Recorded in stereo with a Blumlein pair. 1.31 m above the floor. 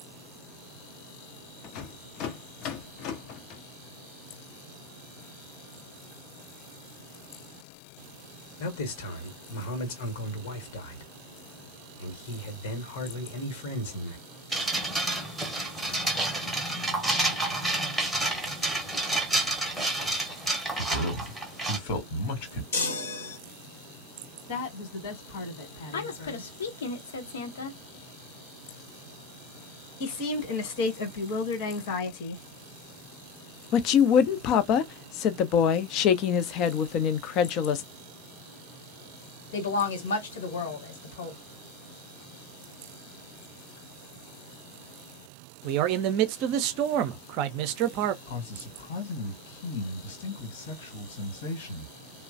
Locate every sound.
1.6 s a rattle: 40° left, 0.6 m
8.6 s a man speaking: 55° left, 1.1 m
14.5 s dripping: 5° right, 0.8 m
20.8 s a man speaking: 45° left, 1.2 m
22.7 s a chime: 65° left, 1.1 m
24.5 s a woman speaking: 45° left, 1.2 m
25.9 s a woman speaking: 65° left, 0.9 m
30.0 s a woman speaking: 50° left, 1.3 m
33.7 s a woman speaking: 40° left, 0.5 m
39.5 s a woman speaking: 60° left, 1.2 m
45.6 s a man speaking: 40° right, 0.5 m
48.3 s a man speaking: 55° left, 1.3 m